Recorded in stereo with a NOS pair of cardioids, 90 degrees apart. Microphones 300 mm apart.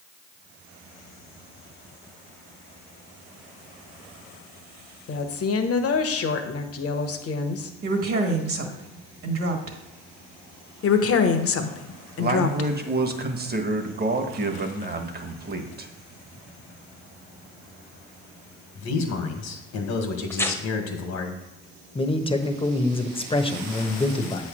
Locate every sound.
5.1 s a woman speaking: 50° left, 1.1 m
7.8 s a woman speaking: 50° right, 1.6 m
10.8 s a woman speaking: 50° left, 1.0 m
12.2 s a man speaking: 30° right, 1.2 m
18.8 s a man speaking: 65° left, 1.6 m
20.3 s tearing paper: 10° left, 0.9 m
21.9 s a man speaking: 20° left, 0.9 m